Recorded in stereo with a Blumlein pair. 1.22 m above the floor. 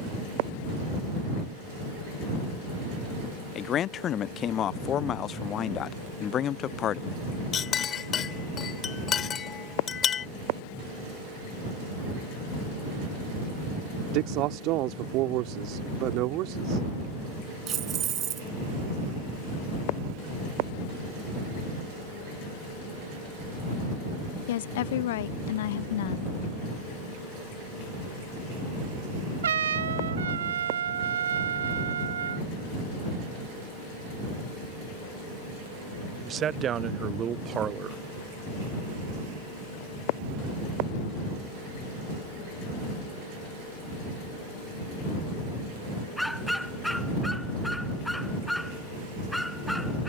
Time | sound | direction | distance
3.5 | a man speaking | 30° left | ?
7.5 | a clink | 25° left | ?
14.1 | a man speaking | 40° right | ?
17.7 | keys jangling | 30° right | ?
24.5 | a woman speaking | 55° left | ?
29.4 | a trumpet | 65° right | ?
36.2 | a man speaking | 25° right | ?
46.2 | a dog barking | straight ahead | ?